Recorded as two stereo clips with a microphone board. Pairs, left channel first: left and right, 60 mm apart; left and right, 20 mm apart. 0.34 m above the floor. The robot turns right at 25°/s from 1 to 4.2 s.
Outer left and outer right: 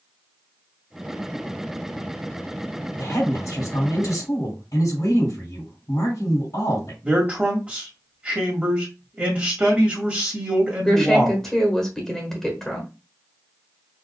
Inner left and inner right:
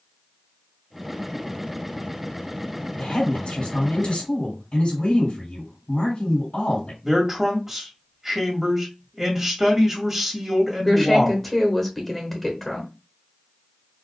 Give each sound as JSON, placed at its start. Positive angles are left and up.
{"t": 3.0, "sound": "a woman speaking", "azimuth_deg": 55, "distance_m": 2.5}
{"t": 7.0, "sound": "a man speaking", "side_deg": -20, "distance_m": 1.6}
{"t": 10.8, "sound": "a woman speaking", "side_deg": 10, "distance_m": 1.3}